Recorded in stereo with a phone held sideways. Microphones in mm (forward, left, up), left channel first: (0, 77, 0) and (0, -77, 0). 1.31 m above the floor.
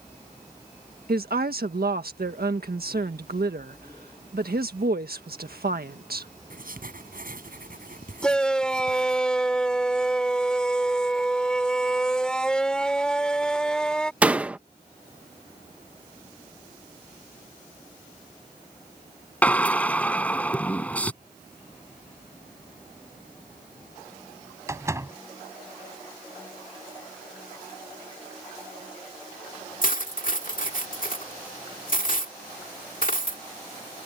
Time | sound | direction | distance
1.1 | a woman speaking | 80° right | ?
6.5 | writing | 65° right (ahead or behind) | ?
8.2 | a shout | 5° left (ahead or behind) | ?
14.2 | a door slam | 10° right (ahead or behind) | ?
19.4 | a drill | 10° left (ahead or behind) | ?
24.7 | a door slam | 20° right (ahead or behind) | ?
29.8 | cutlery clinking | 60° left (ahead or behind) | ?